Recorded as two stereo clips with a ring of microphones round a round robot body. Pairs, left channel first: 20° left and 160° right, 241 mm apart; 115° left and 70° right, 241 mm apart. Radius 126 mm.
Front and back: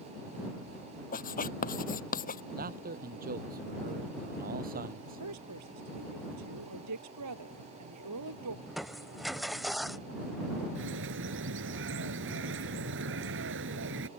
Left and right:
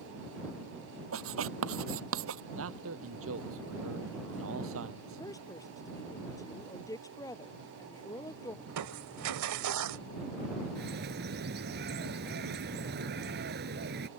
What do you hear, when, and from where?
1.1 s writing: 35° right
2.5 s a man speaking: 100° right
5.2 s a woman speaking: 170° right
8.7 s crushing: 65° right
10.8 s a bird: 115° right